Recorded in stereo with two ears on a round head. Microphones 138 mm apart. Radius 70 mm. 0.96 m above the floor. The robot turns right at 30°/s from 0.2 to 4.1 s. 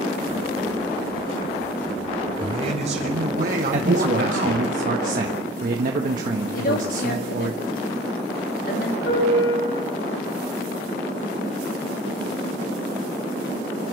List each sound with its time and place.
2.4 s a man speaking: 150° right, 4 m; by 4.7 s 100° right, 4 m
3.7 s a man speaking: 50° right (ahead or behind), 1.6 m; by 7.5 s 55° right (ahead or behind), 1.6 m
6.5 s a woman speaking: 55° left (ahead or behind), 2.5 m
9.1 s a piano: 85° left, 8 m